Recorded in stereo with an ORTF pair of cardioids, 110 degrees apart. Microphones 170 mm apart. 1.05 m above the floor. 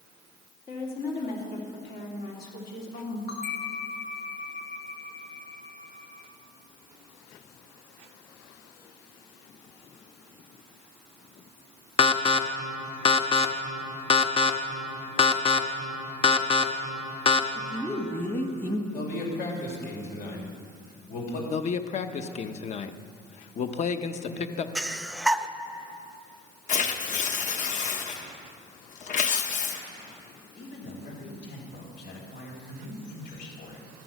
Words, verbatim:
There is another method of preparing rice which is own. There'll be a practice game tonight. We'll play against a picked up... Even the record ten folks had acquired new interest for it.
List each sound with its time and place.
0.7 s a woman speaking: 65° left, 2.5 m
3.3 s a bell: 70° left, 2.5 m
12.0 s an alarm: 30° left, 0.9 m
17.6 s a woman speaking: 10° left, 1.6 m
18.9 s a man speaking: 70° left, 3 m
21.5 s a man speaking: 45° left, 0.8 m
24.8 s breathing: straight ahead, 0.6 m
26.7 s tearing paper: 50° left, 1.0 m
30.5 s a man speaking: 65° left, 3 m